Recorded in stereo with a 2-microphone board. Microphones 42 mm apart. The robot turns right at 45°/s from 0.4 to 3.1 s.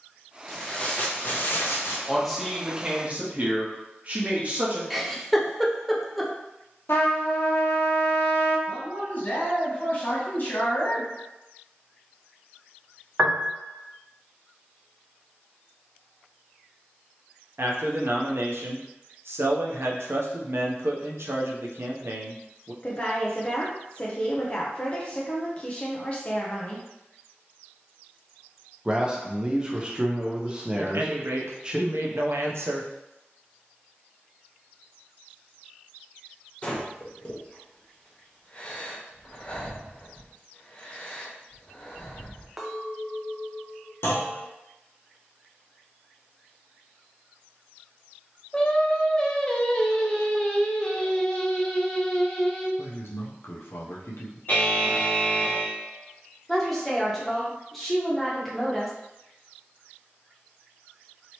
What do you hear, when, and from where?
0.5 s tearing paper: 10° left, 0.7 m; by 2.0 s 75° left, 0.7 m
2.1 s a man speaking: 170° left, 1.0 m; by 4.8 s 145° right, 1.0 m
4.9 s a giggle: centre (ahead or behind), 0.5 m
6.9 s a trumpet: 70° left (ahead or behind), 0.6 m
8.7 s a man speaking: 45° left (ahead or behind), 1.7 m
13.2 s a piano: 40° right (ahead or behind), 0.6 m
17.6 s a man speaking: 70° right (ahead or behind), 0.7 m
22.8 s a woman speaking: 30° left (ahead or behind), 0.6 m
28.9 s a man speaking: 20° right (ahead or behind), 0.7 m
30.8 s a woman speaking: 75° right (ahead or behind), 0.6 m
36.6 s breathing: 30° left (ahead or behind), 1.1 m
42.6 s a clink: 5° right (ahead or behind), 0.6 m
44.0 s a clunk: 70° left (ahead or behind), 0.9 m
48.5 s singing: 20° left (ahead or behind), 0.6 m
52.8 s a man speaking: 70° left (ahead or behind), 0.7 m
54.5 s a buzzer: 50° left (ahead or behind), 1.2 m
56.5 s a woman speaking: 5° left (ahead or behind), 1.0 m